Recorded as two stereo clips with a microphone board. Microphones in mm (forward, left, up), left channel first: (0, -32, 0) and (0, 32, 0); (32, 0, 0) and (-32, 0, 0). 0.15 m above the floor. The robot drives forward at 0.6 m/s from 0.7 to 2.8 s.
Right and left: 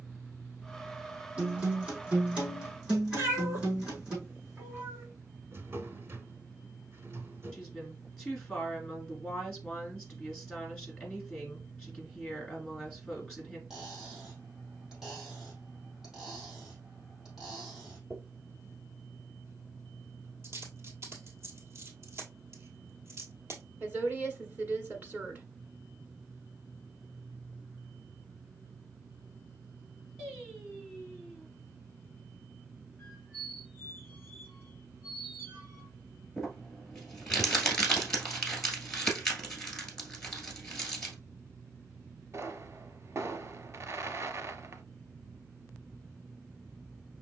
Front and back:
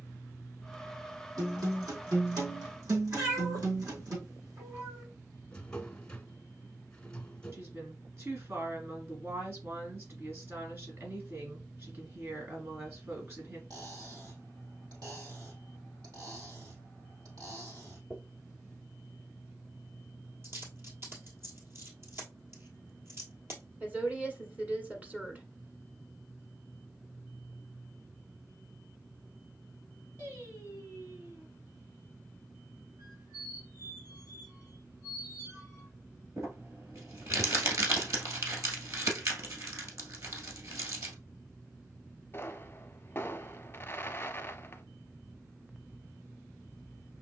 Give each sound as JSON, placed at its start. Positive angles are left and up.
{"t": 1.4, "sound": "a guitar", "azimuth_deg": 165, "distance_m": 3.5}
{"t": 3.2, "sound": "a cat meowing", "azimuth_deg": 150, "distance_m": 1.9}
{"t": 5.5, "sound": "a drawer", "azimuth_deg": 70, "distance_m": 0.7}
{"t": 7.5, "sound": "a woman speaking", "azimuth_deg": -170, "distance_m": 2.0}
{"t": 13.7, "sound": "cutlery clinking", "azimuth_deg": 175, "distance_m": 3.5}
{"t": 18.1, "sound": "a dropped coin", "azimuth_deg": 135, "distance_m": 1.2}
{"t": 23.8, "sound": "a woman speaking", "azimuth_deg": 135, "distance_m": 1.5}
{"t": 30.2, "sound": "singing", "azimuth_deg": -175, "distance_m": 2.5}
{"t": 33.0, "sound": "a squeak", "azimuth_deg": -160, "distance_m": 2.0}
{"t": 36.4, "sound": "crumpling", "azimuth_deg": -170, "distance_m": 1.5}
{"t": 42.3, "sound": "a pop", "azimuth_deg": 55, "distance_m": 0.5}